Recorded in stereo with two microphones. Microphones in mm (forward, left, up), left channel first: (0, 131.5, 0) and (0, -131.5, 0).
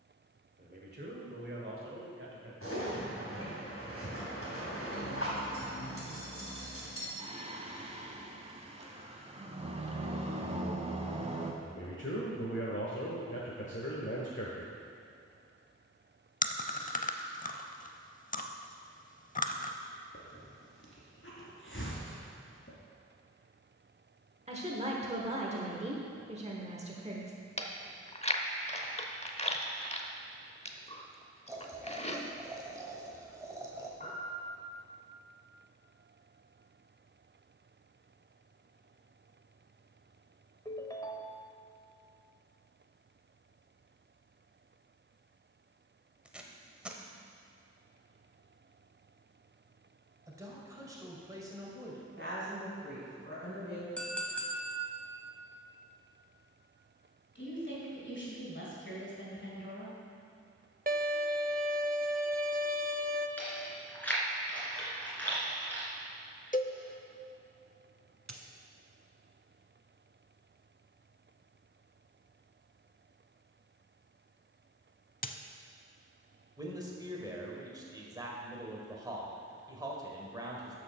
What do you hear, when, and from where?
0.6 s a man speaking: 35° right (ahead or behind), 1.7 m; by 2.5 s 55° right (ahead or behind), 2.5 m
2.6 s a zipper: 50° left (ahead or behind), 3 m
7.2 s singing: 25° right (ahead or behind), 1.0 m
11.6 s a man speaking: 45° left (ahead or behind), 1.3 m
16.4 s chewing: 30° left (ahead or behind), 0.5 m
20.1 s a hiss: 50° left (ahead or behind), 2.5 m
24.5 s a woman speaking: 25° right (ahead or behind), 1.1 m
27.6 s chewing: 25° left (ahead or behind), 0.8 m
31.5 s boiling: 10° right (ahead or behind), 1.3 m
34.0 s a piano: 30° left (ahead or behind), 3.5 m
40.6 s a ringtone: 15° left (ahead or behind), 0.7 m
46.2 s tape being pulled: 5° right (ahead or behind), 0.9 m
50.3 s a man speaking: 15° right (ahead or behind), 2 m
52.2 s a woman speaking: 45° right (ahead or behind), 3.5 m
54.0 s a clink: 5° left (ahead or behind), 1.5 m
57.4 s a woman speaking: 40° left (ahead or behind), 3 m
60.9 s a violin: 35° right (ahead or behind), 0.5 m
63.4 s chewing: 5° left (ahead or behind), 3 m
66.5 s a cowbell: 30° left (ahead or behind), 0.8 m
68.3 s a dropped coin: 80° right, 1.0 m
75.2 s a dropped coin: 35° left (ahead or behind), 0.5 m
76.6 s a man speaking: 15° right (ahead or behind), 1.7 m